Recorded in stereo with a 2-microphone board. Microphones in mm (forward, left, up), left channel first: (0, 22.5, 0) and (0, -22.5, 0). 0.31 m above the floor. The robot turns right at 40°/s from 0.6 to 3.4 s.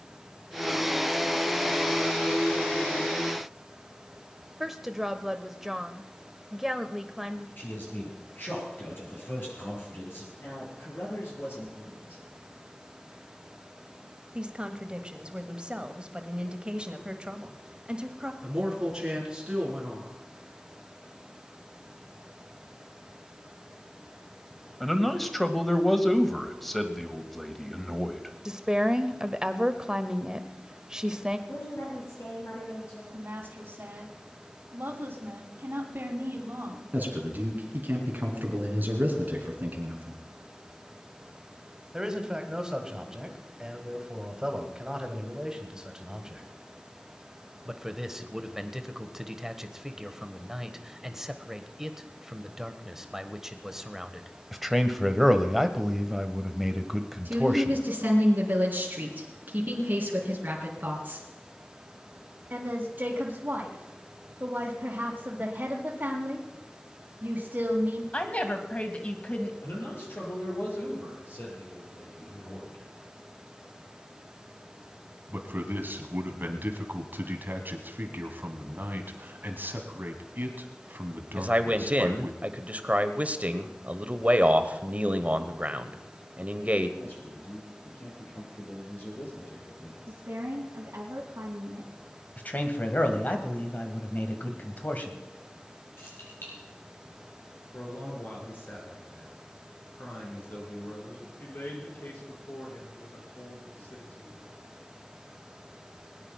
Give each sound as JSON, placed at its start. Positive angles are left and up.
{"t": 4.6, "sound": "a woman speaking", "side_deg": -5, "distance_m": 0.9}
{"t": 7.6, "sound": "a man speaking", "side_deg": 50, "distance_m": 7.0}
{"t": 10.4, "sound": "a man speaking", "side_deg": 55, "distance_m": 6.5}
{"t": 14.3, "sound": "a woman speaking", "side_deg": -25, "distance_m": 1.4}
{"t": 18.4, "sound": "a man speaking", "side_deg": -15, "distance_m": 4.0}
{"t": 24.8, "sound": "a man speaking", "side_deg": 5, "distance_m": 1.4}
{"t": 28.4, "sound": "a woman speaking", "side_deg": -15, "distance_m": 0.9}
{"t": 31.5, "sound": "a woman speaking", "side_deg": 75, "distance_m": 6.0}
{"t": 33.1, "sound": "a woman speaking", "side_deg": -55, "distance_m": 2.0}
{"t": 36.9, "sound": "a man speaking", "side_deg": -40, "distance_m": 3.5}
{"t": 41.9, "sound": "a man speaking", "side_deg": -15, "distance_m": 1.9}
{"t": 47.6, "sound": "a man speaking", "side_deg": -10, "distance_m": 1.1}
{"t": 54.5, "sound": "a man speaking", "side_deg": -5, "distance_m": 1.1}
{"t": 57.2, "sound": "a woman speaking", "side_deg": -35, "distance_m": 4.0}
{"t": 62.5, "sound": "a woman speaking", "side_deg": -45, "distance_m": 2.0}
{"t": 68.1, "sound": "a woman speaking", "side_deg": 30, "distance_m": 1.8}
{"t": 69.6, "sound": "a man speaking", "side_deg": 55, "distance_m": 7.5}
{"t": 75.3, "sound": "a man speaking", "side_deg": -45, "distance_m": 1.9}
{"t": 81.4, "sound": "a man speaking", "side_deg": -35, "distance_m": 1.0}
{"t": 87.0, "sound": "a man speaking", "side_deg": 45, "distance_m": 6.0}
{"t": 90.1, "sound": "a woman speaking", "side_deg": -60, "distance_m": 2.5}
{"t": 92.4, "sound": "a man speaking", "side_deg": 40, "distance_m": 1.8}
{"t": 96.0, "sound": "keys jangling", "side_deg": 55, "distance_m": 7.0}
{"t": 97.7, "sound": "a man speaking", "side_deg": 45, "distance_m": 4.5}
{"t": 101.4, "sound": "a man speaking", "side_deg": 70, "distance_m": 5.5}